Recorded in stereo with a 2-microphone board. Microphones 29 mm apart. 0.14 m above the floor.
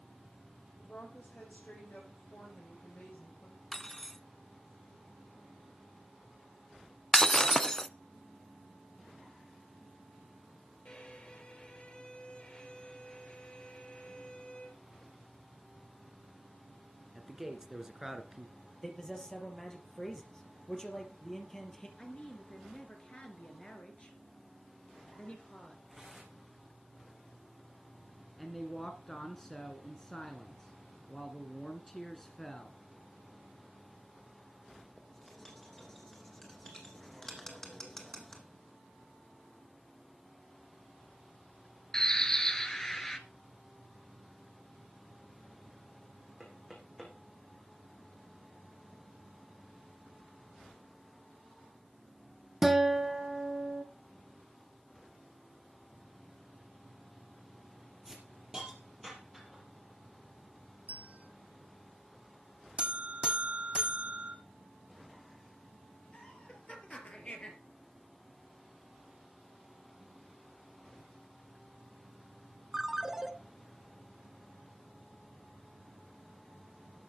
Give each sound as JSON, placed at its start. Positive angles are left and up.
{"t": 0.8, "sound": "a woman speaking", "side_deg": 60, "distance_m": 6.5}
{"t": 3.7, "sound": "cutlery clinking", "side_deg": 15, "distance_m": 0.6}
{"t": 7.1, "sound": "breaking glass", "side_deg": 25, "distance_m": 0.5}
{"t": 10.8, "sound": "a violin", "side_deg": 40, "distance_m": 1.8}
{"t": 17.1, "sound": "a man speaking", "side_deg": -20, "distance_m": 1.7}
{"t": 18.8, "sound": "a man speaking", "side_deg": 20, "distance_m": 2.5}
{"t": 22.0, "sound": "a woman speaking", "side_deg": 35, "distance_m": 2.5}
{"t": 25.9, "sound": "tearing paper", "side_deg": -20, "distance_m": 4.5}
{"t": 28.4, "sound": "a woman speaking", "side_deg": 20, "distance_m": 1.3}
{"t": 35.0, "sound": "writing", "side_deg": 15, "distance_m": 2.5}
{"t": 41.9, "sound": "a bird", "side_deg": 20, "distance_m": 1.4}
{"t": 46.4, "sound": "knocking", "side_deg": -20, "distance_m": 4.5}
{"t": 52.6, "sound": "a guitar", "side_deg": -15, "distance_m": 1.6}
{"t": 58.0, "sound": "a hiss", "side_deg": -20, "distance_m": 4.0}
{"t": 60.9, "sound": "a bell", "side_deg": -55, "distance_m": 1.0}
{"t": 62.8, "sound": "a buzzer", "side_deg": -35, "distance_m": 1.8}
{"t": 66.1, "sound": "laughter", "side_deg": 40, "distance_m": 3.0}
{"t": 72.7, "sound": "a ringtone", "side_deg": -15, "distance_m": 0.8}